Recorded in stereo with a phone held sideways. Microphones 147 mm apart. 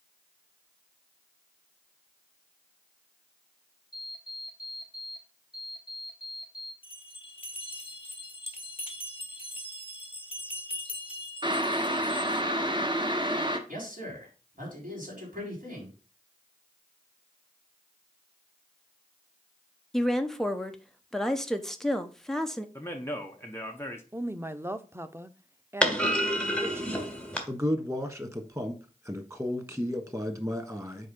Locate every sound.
3.9 s an alarm clock: centre (ahead or behind), 4.5 m
6.8 s a bell: 40° left (ahead or behind), 0.9 m
11.4 s boiling: 30° right (ahead or behind), 0.8 m
13.7 s a man speaking: 65° right (ahead or behind), 3.5 m
19.9 s a woman speaking: 5° left (ahead or behind), 0.7 m
22.8 s a man speaking: 15° left (ahead or behind), 0.8 m
24.1 s a woman speaking: 15° right (ahead or behind), 0.5 m
25.8 s a clunk: 5° left (ahead or behind), 1.5 m
27.5 s a man speaking: 20° right (ahead or behind), 1.2 m